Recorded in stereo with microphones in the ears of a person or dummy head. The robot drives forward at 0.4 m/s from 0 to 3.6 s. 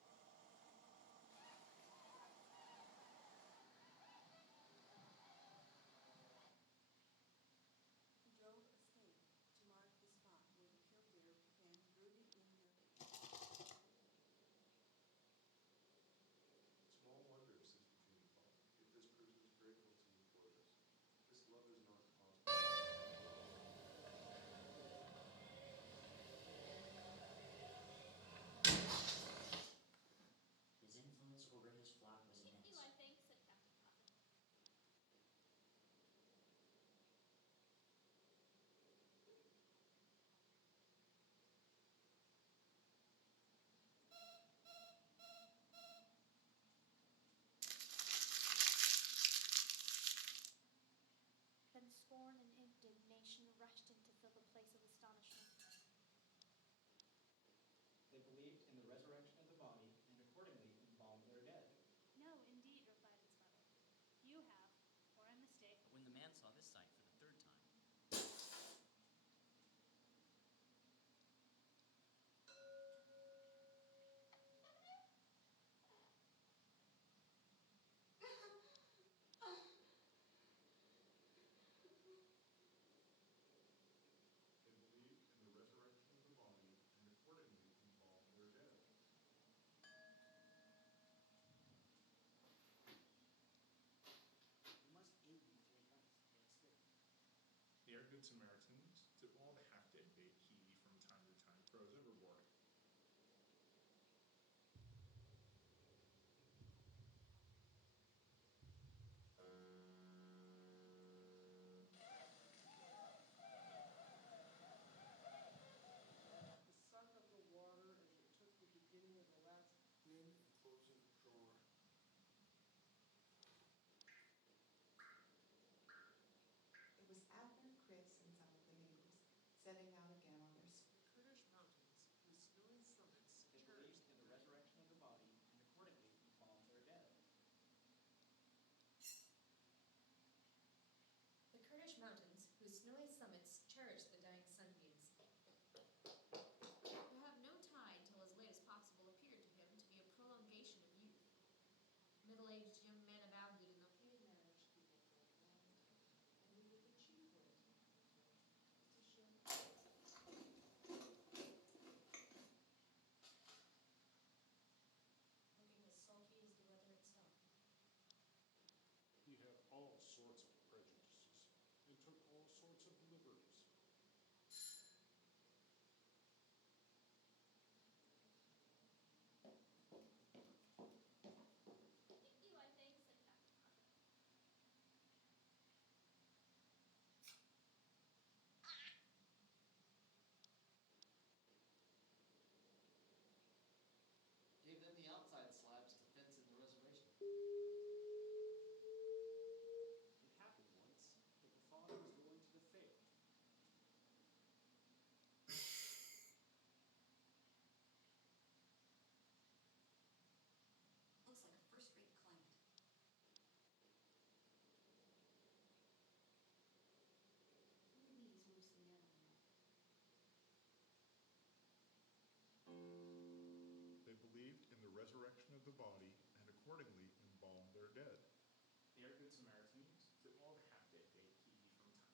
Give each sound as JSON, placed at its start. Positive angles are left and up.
{"t": 1.3, "sound": "a bird", "side_deg": 15, "distance_m": 0.7}
{"t": 8.2, "sound": "a woman speaking", "side_deg": -25, "distance_m": 1.0}
{"t": 13.0, "sound": "a rattle", "side_deg": 35, "distance_m": 0.5}
{"t": 16.9, "sound": "a man speaking", "side_deg": -60, "distance_m": 2.5}
{"t": 22.5, "sound": "a door slam", "side_deg": -20, "distance_m": 0.5}
{"t": 28.8, "sound": "breathing", "side_deg": -35, "distance_m": 0.9}
{"t": 30.8, "sound": "a man speaking", "side_deg": 20, "distance_m": 2.5}
{"t": 32.4, "sound": "a woman speaking", "side_deg": 30, "distance_m": 1.0}
{"t": 39.3, "sound": "a cowbell", "side_deg": -40, "distance_m": 2.0}
{"t": 44.1, "sound": "an alarm clock", "side_deg": -60, "distance_m": 1.7}
{"t": 47.6, "sound": "crumpling", "side_deg": -55, "distance_m": 0.5}
{"t": 51.7, "sound": "a woman speaking", "side_deg": -35, "distance_m": 0.5}
{"t": 55.3, "sound": "dishes clattering", "side_deg": -60, "distance_m": 3.5}
{"t": 58.1, "sound": "a man speaking", "side_deg": -40, "distance_m": 2.5}
{"t": 62.1, "sound": "a woman speaking", "side_deg": -40, "distance_m": 0.8}
{"t": 65.8, "sound": "a man speaking", "side_deg": 75, "distance_m": 0.5}
{"t": 68.1, "sound": "breaking glass", "side_deg": 25, "distance_m": 2.0}
{"t": 72.5, "sound": "a chime", "side_deg": -65, "distance_m": 3.5}
{"t": 74.3, "sound": "a squeak", "side_deg": 25, "distance_m": 0.5}
{"t": 78.2, "sound": "a gasp", "side_deg": -5, "distance_m": 2.0}
{"t": 84.6, "sound": "a man speaking", "side_deg": -75, "distance_m": 4.0}
{"t": 89.8, "sound": "a chime", "side_deg": 10, "distance_m": 1.0}
{"t": 91.4, "sound": "footsteps", "side_deg": -65, "distance_m": 3.5}
{"t": 94.8, "sound": "a man speaking", "side_deg": 0, "distance_m": 1.4}
{"t": 97.9, "sound": "a man speaking", "side_deg": -60, "distance_m": 1.7}
{"t": 104.8, "sound": "an explosion", "side_deg": -60, "distance_m": 0.6}
{"t": 109.4, "sound": "a piano", "side_deg": -80, "distance_m": 3.0}
{"t": 111.9, "sound": "a bird", "side_deg": 35, "distance_m": 0.8}
{"t": 116.7, "sound": "a woman speaking", "side_deg": -25, "distance_m": 1.2}
{"t": 120.0, "sound": "a drawer", "side_deg": -35, "distance_m": 0.8}
{"t": 124.1, "sound": "dripping", "side_deg": -75, "distance_m": 3.5}
{"t": 127.0, "sound": "a woman speaking", "side_deg": 20, "distance_m": 2.0}
{"t": 130.9, "sound": "a woman speaking", "side_deg": -80, "distance_m": 1.3}
{"t": 133.5, "sound": "a man speaking", "side_deg": 0, "distance_m": 1.9}
{"t": 139.0, "sound": "cutlery clinking", "side_deg": -70, "distance_m": 3.0}
{"t": 141.5, "sound": "a woman speaking", "side_deg": -85, "distance_m": 2.5}
{"t": 145.2, "sound": "running footsteps", "side_deg": -5, "distance_m": 1.6}
{"t": 147.1, "sound": "a woman speaking", "side_deg": 75, "distance_m": 1.2}
{"t": 154.0, "sound": "a woman speaking", "side_deg": 20, "distance_m": 2.0}
{"t": 159.4, "sound": "chewing", "side_deg": -15, "distance_m": 1.5}
{"t": 163.2, "sound": "crushing", "side_deg": -5, "distance_m": 1.5}
{"t": 165.6, "sound": "a woman speaking", "side_deg": -85, "distance_m": 3.5}
{"t": 169.2, "sound": "a man speaking", "side_deg": 25, "distance_m": 0.9}
{"t": 174.5, "sound": "a doorbell", "side_deg": 25, "distance_m": 1.4}
{"t": 179.4, "sound": "running footsteps", "side_deg": 20, "distance_m": 1.7}
{"t": 182.2, "sound": "a woman speaking", "side_deg": -65, "distance_m": 3.5}
{"t": 187.2, "sound": "a thud", "side_deg": -50, "distance_m": 2.5}
{"t": 188.6, "sound": "laughter", "side_deg": -55, "distance_m": 1.9}
{"t": 194.6, "sound": "a man speaking", "side_deg": -75, "distance_m": 3.0}
{"t": 197.2, "sound": "an alarm", "side_deg": 30, "distance_m": 0.7}
{"t": 200.2, "sound": "a man speaking", "side_deg": -50, "distance_m": 0.8}
{"t": 201.9, "sound": "dishes clattering", "side_deg": -50, "distance_m": 2.0}
{"t": 205.5, "sound": "breathing", "side_deg": -55, "distance_m": 1.9}
{"t": 211.2, "sound": "a woman speaking", "side_deg": -75, "distance_m": 4.0}
{"t": 217.9, "sound": "a woman speaking", "side_deg": 30, "distance_m": 2.0}
{"t": 222.7, "sound": "a guitar", "side_deg": -80, "distance_m": 1.3}
{"t": 224.1, "sound": "a man speaking", "side_deg": 50, "distance_m": 0.7}
{"t": 228.9, "sound": "a man speaking", "side_deg": -15, "distance_m": 1.0}